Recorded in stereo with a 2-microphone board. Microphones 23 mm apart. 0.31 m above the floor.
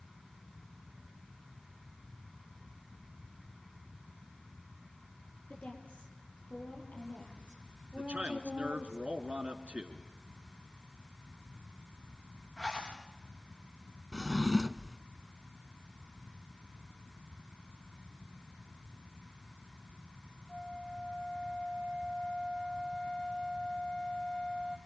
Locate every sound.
5.5 s a woman speaking: 65° left (ahead or behind), 8 m; by 9.0 s 85° left, 11 m
8.0 s a man speaking: 55° right (ahead or behind), 3 m
12.6 s a zipper: 25° left (ahead or behind), 9 m
14.1 s a drawer: 20° right (ahead or behind), 0.6 m
20.5 s a flute: 5° left (ahead or behind), 4 m